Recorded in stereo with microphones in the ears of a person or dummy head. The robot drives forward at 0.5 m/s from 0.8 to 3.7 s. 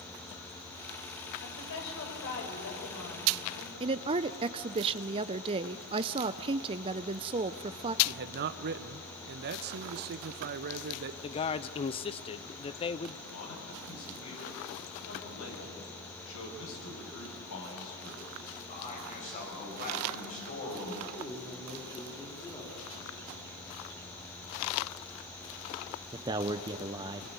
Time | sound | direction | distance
1.4 | a woman speaking | 70° left (ahead or behind) | 6.5 m
3.8 | a woman speaking | 30° right (ahead or behind) | 0.6 m
8.1 | a man speaking | 50° right (ahead or behind) | 0.9 m
11.2 | a man speaking | 25° left (ahead or behind) | 0.7 m
13.3 | a man speaking | 80° left | 7 m
18.7 | a man speaking | 40° left (ahead or behind) | 7.5 m
21.1 | a man speaking | 20° left (ahead or behind) | 3 m
26.1 | a man speaking | 20° right (ahead or behind) | 0.6 m